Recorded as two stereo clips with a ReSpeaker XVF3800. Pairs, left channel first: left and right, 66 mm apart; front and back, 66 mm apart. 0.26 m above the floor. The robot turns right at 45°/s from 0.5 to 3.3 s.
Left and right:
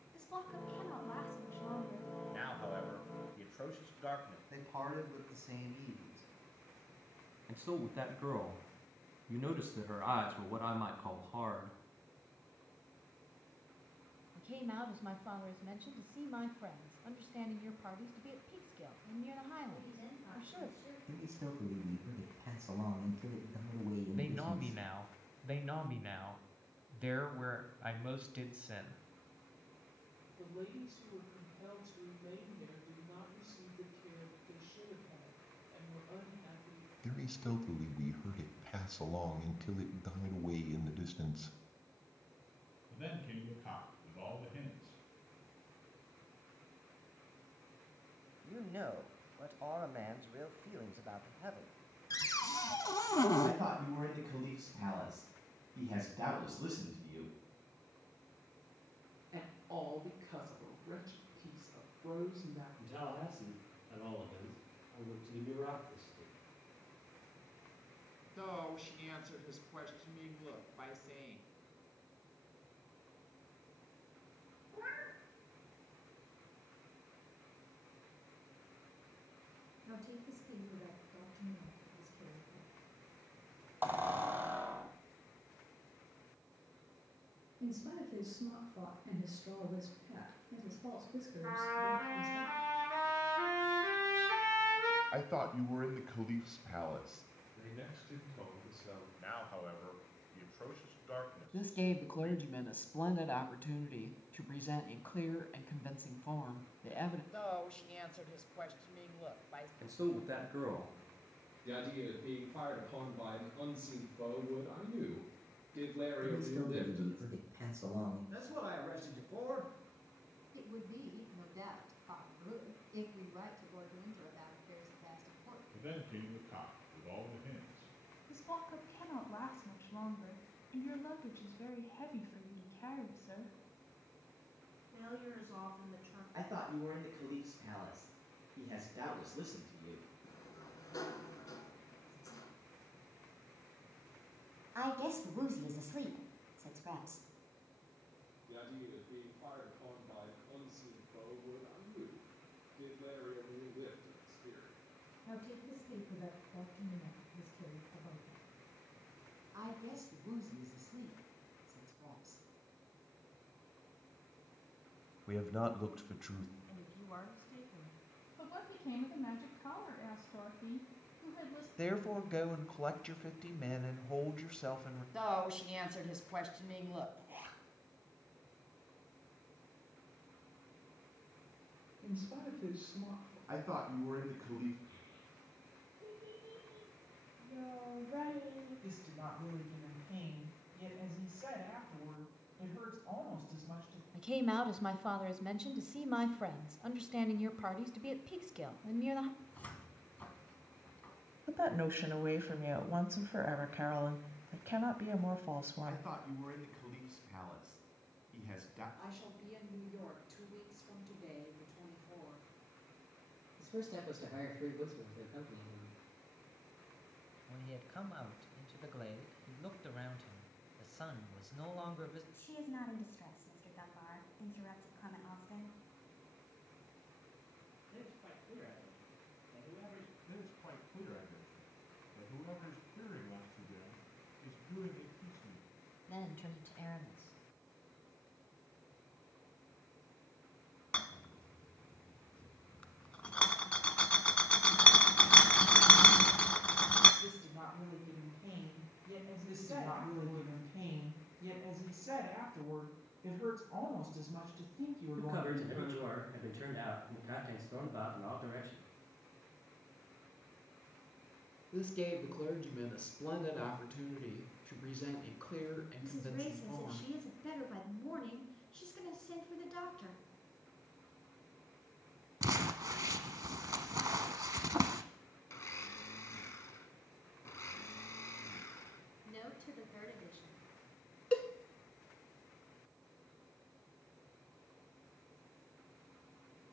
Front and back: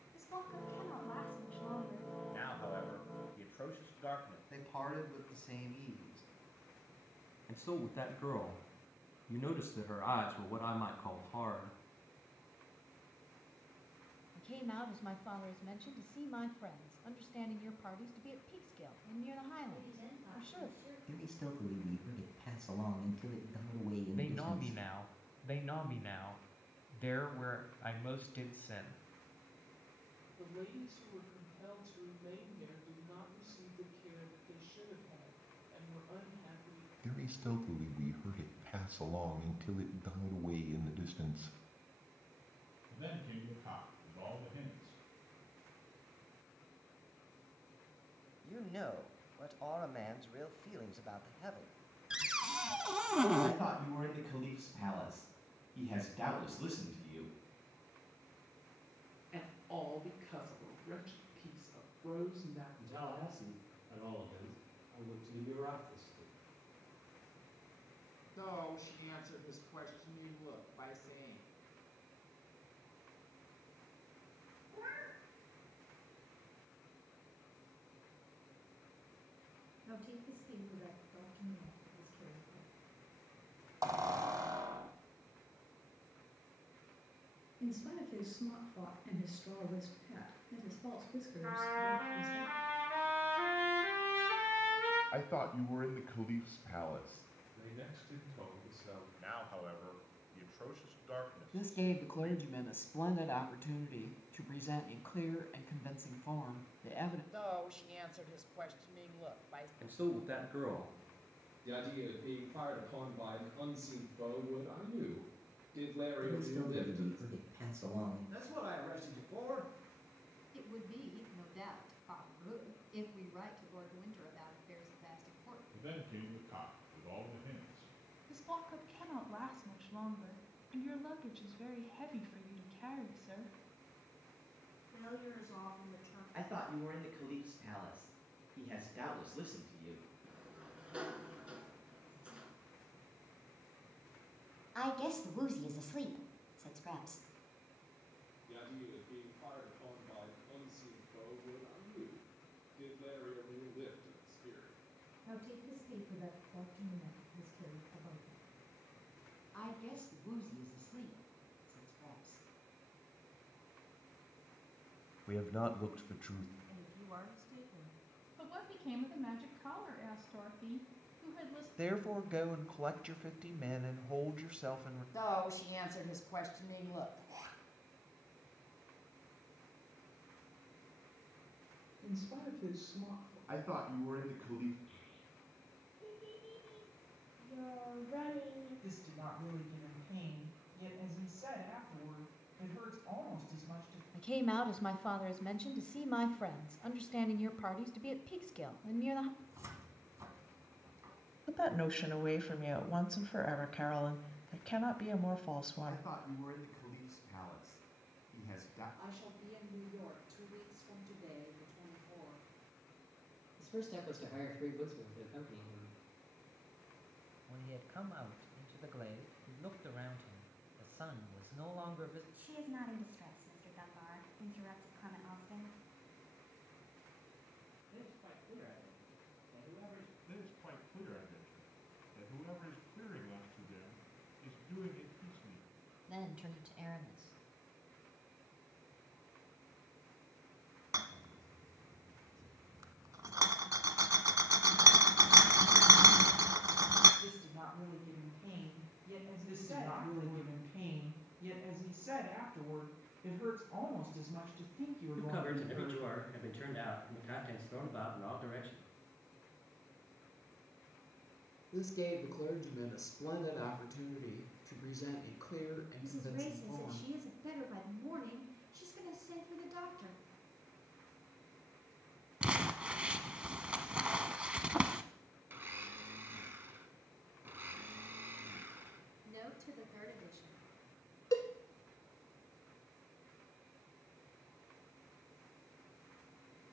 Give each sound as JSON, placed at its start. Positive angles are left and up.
{"t": 0.1, "sound": "a woman speaking", "azimuth_deg": 15, "distance_m": 2.5}
{"t": 2.3, "sound": "a man speaking", "azimuth_deg": -25, "distance_m": 1.4}
{"t": 4.5, "sound": "a man speaking", "azimuth_deg": -65, "distance_m": 2.0}
{"t": 7.5, "sound": "a man speaking", "azimuth_deg": -40, "distance_m": 1.5}
{"t": 14.3, "sound": "a woman speaking", "azimuth_deg": -55, "distance_m": 1.0}
{"t": 19.7, "sound": "a woman speaking", "azimuth_deg": 140, "distance_m": 4.0}
{"t": 21.1, "sound": "a man speaking", "azimuth_deg": -80, "distance_m": 1.4}
{"t": 24.1, "sound": "a man speaking", "azimuth_deg": -35, "distance_m": 1.3}
{"t": 30.4, "sound": "a woman speaking", "azimuth_deg": -130, "distance_m": 6.0}
{"t": 37.0, "sound": "a man speaking", "azimuth_deg": 165, "distance_m": 0.9}
{"t": 42.9, "sound": "a man speaking", "azimuth_deg": 180, "distance_m": 5.0}
{"t": 48.4, "sound": "a man speaking", "azimuth_deg": -80, "distance_m": 1.0}
{"t": 52.1, "sound": "a cupboard door", "azimuth_deg": 105, "distance_m": 0.7}
{"t": 53.4, "sound": "a man speaking", "azimuth_deg": -95, "distance_m": 6.0}
{"t": 59.3, "sound": "a woman speaking", "azimuth_deg": -100, "distance_m": 5.0}
{"t": 62.8, "sound": "a man speaking", "azimuth_deg": -155, "distance_m": 6.0}
{"t": 68.4, "sound": "a woman speaking", "azimuth_deg": -5, "distance_m": 2.5}
{"t": 74.7, "sound": "a cat meowing", "azimuth_deg": -155, "distance_m": 4.0}
{"t": 79.9, "sound": "a woman speaking", "azimuth_deg": -115, "distance_m": 3.5}
{"t": 81.6, "sound": "a squeak", "azimuth_deg": -150, "distance_m": 1.1}
{"t": 87.6, "sound": "a woman speaking", "azimuth_deg": -90, "distance_m": 4.5}
{"t": 91.4, "sound": "a trumpet", "azimuth_deg": -125, "distance_m": 3.5}
{"t": 95.1, "sound": "a man speaking", "azimuth_deg": -15, "distance_m": 1.0}
{"t": 97.5, "sound": "a man speaking", "azimuth_deg": -170, "distance_m": 5.5}
{"t": 99.2, "sound": "a man speaking", "azimuth_deg": 110, "distance_m": 1.6}
{"t": 101.5, "sound": "a woman speaking", "azimuth_deg": 40, "distance_m": 1.3}
{"t": 107.3, "sound": "a woman speaking", "azimuth_deg": 125, "distance_m": 1.0}
{"t": 109.8, "sound": "a man speaking", "azimuth_deg": -120, "distance_m": 3.0}
{"t": 111.7, "sound": "a man speaking", "azimuth_deg": -145, "distance_m": 4.5}
{"t": 116.2, "sound": "a man speaking", "azimuth_deg": -135, "distance_m": 3.5}
{"t": 118.3, "sound": "a man speaking", "azimuth_deg": -135, "distance_m": 4.0}
{"t": 120.5, "sound": "a woman speaking", "azimuth_deg": -100, "distance_m": 2.5}
{"t": 125.7, "sound": "a man speaking", "azimuth_deg": -145, "distance_m": 5.0}
{"t": 128.3, "sound": "a woman speaking", "azimuth_deg": 100, "distance_m": 1.9}
{"t": 134.9, "sound": "a woman speaking", "azimuth_deg": -40, "distance_m": 3.0}
{"t": 136.3, "sound": "a man speaking", "azimuth_deg": -110, "distance_m": 5.5}
{"t": 140.2, "sound": "a sliding door", "azimuth_deg": 110, "distance_m": 1.1}
{"t": 144.8, "sound": "a woman speaking", "azimuth_deg": -75, "distance_m": 2.0}
{"t": 148.5, "sound": "a man speaking", "azimuth_deg": -95, "distance_m": 6.0}
{"t": 155.3, "sound": "a woman speaking", "azimuth_deg": 135, "distance_m": 1.7}
{"t": 159.5, "sound": "a woman speaking", "azimuth_deg": -70, "distance_m": 3.0}
{"t": 165.3, "sound": "a man speaking", "azimuth_deg": -20, "distance_m": 1.0}
{"t": 166.7, "sound": "a woman speaking", "azimuth_deg": 145, "distance_m": 1.7}
{"t": 168.4, "sound": "a woman speaking", "azimuth_deg": 105, "distance_m": 1.7}
{"t": 171.8, "sound": "a woman speaking", "azimuth_deg": 140, "distance_m": 0.9}
{"t": 175.1, "sound": "a woman speaking", "azimuth_deg": -15, "distance_m": 1.8}
{"t": 177.2, "sound": "a zipper", "azimuth_deg": -150, "distance_m": 1.5}
{"t": 182.0, "sound": "a woman speaking", "azimuth_deg": -155, "distance_m": 6.5}
{"t": 183.5, "sound": "a man speaking", "azimuth_deg": -125, "distance_m": 2.5}
{"t": 184.9, "sound": "a child speaking", "azimuth_deg": -80, "distance_m": 5.0}
{"t": 188.8, "sound": "a woman speaking", "azimuth_deg": -150, "distance_m": 7.5}
{"t": 194.1, "sound": "a woman speaking", "azimuth_deg": -35, "distance_m": 0.9}
{"t": 199.4, "sound": "a cupboard door", "azimuth_deg": 155, "distance_m": 1.2}
{"t": 201.5, "sound": "a woman speaking", "azimuth_deg": -70, "distance_m": 1.1}
{"t": 205.9, "sound": "a man speaking", "azimuth_deg": -15, "distance_m": 2.0}
{"t": 209.0, "sound": "a woman speaking", "azimuth_deg": 180, "distance_m": 5.0}
{"t": 213.6, "sound": "a man speaking", "azimuth_deg": -85, "distance_m": 6.0}
{"t": 217.5, "sound": "a man speaking", "azimuth_deg": 180, "distance_m": 1.1}
{"t": 222.3, "sound": "a woman speaking", "azimuth_deg": 130, "distance_m": 2.0}
{"t": 227.9, "sound": "a man speaking", "azimuth_deg": -160, "distance_m": 4.5}
{"t": 230.3, "sound": "a man speaking", "azimuth_deg": 70, "distance_m": 2.0}
{"t": 236.1, "sound": "a woman speaking", "azimuth_deg": 120, "distance_m": 1.1}
{"t": 240.9, "sound": "a rattle", "azimuth_deg": 160, "distance_m": 0.8}
{"t": 247.2, "sound": "a woman speaking", "azimuth_deg": -135, "distance_m": 5.0}
{"t": 249.5, "sound": "a woman speaking", "azimuth_deg": -125, "distance_m": 5.0}
{"t": 255.2, "sound": "a man speaking", "azimuth_deg": -70, "distance_m": 4.0}
{"t": 261.7, "sound": "a woman speaking", "azimuth_deg": 20, "distance_m": 2.5}
{"t": 266.0, "sound": "a woman speaking", "azimuth_deg": 165, "distance_m": 3.5}
{"t": 272.4, "sound": "crumpling", "azimuth_deg": -105, "distance_m": 0.7}
{"t": 275.5, "sound": "a blender", "azimuth_deg": 130, "distance_m": 0.9}
{"t": 279.2, "sound": "a woman speaking", "azimuth_deg": 150, "distance_m": 2.0}
{"t": 281.3, "sound": "a cowbell", "azimuth_deg": 20, "distance_m": 1.2}